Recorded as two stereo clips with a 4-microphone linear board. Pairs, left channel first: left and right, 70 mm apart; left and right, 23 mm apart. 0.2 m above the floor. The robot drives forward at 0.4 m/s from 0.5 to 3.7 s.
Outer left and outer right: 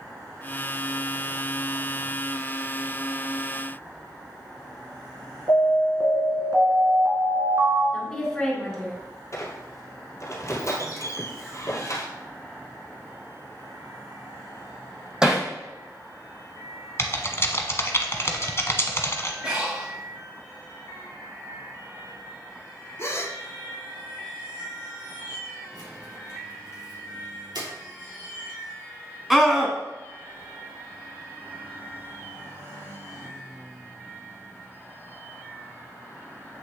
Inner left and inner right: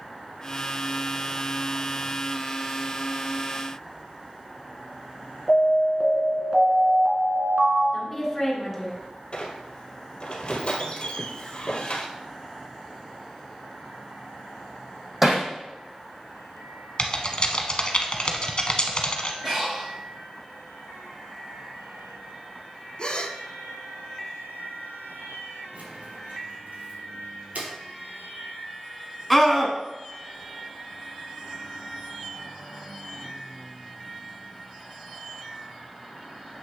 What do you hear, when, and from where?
5.5 s an alarm: 50° right (ahead or behind), 1.8 m
7.9 s a woman speaking: 5° left (ahead or behind), 2.5 m
9.3 s a squeak: 40° left (ahead or behind), 1.5 m
15.2 s hammering: 10° right (ahead or behind), 2.5 m
17.0 s typing on a keyboard: 40° left (ahead or behind), 0.9 m
19.4 s breathing: 20° right (ahead or behind), 3.5 m
23.0 s a gasp: 40° left (ahead or behind), 0.7 m
25.7 s keys jangling: 75° right (ahead or behind), 3.5 m
29.3 s a scream: 5° right (ahead or behind), 2.0 m